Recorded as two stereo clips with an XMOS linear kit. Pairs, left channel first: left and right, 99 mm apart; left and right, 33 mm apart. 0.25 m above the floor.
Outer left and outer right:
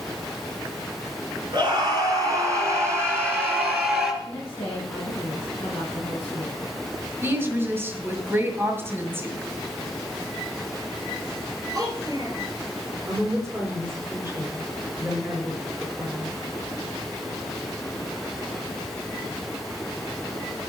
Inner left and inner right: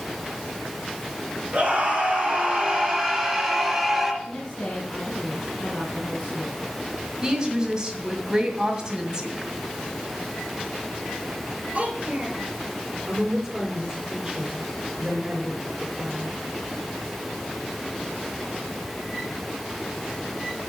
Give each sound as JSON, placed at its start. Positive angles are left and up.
{"t": 1.5, "sound": "a scream", "side_deg": -45, "distance_m": 3.0}
{"t": 4.2, "sound": "a woman speaking", "side_deg": 10, "distance_m": 3.5}
{"t": 7.2, "sound": "a woman speaking", "side_deg": -25, "distance_m": 2.0}
{"t": 11.7, "sound": "a child speaking", "side_deg": -40, "distance_m": 2.5}
{"t": 13.1, "sound": "a woman speaking", "side_deg": -25, "distance_m": 4.0}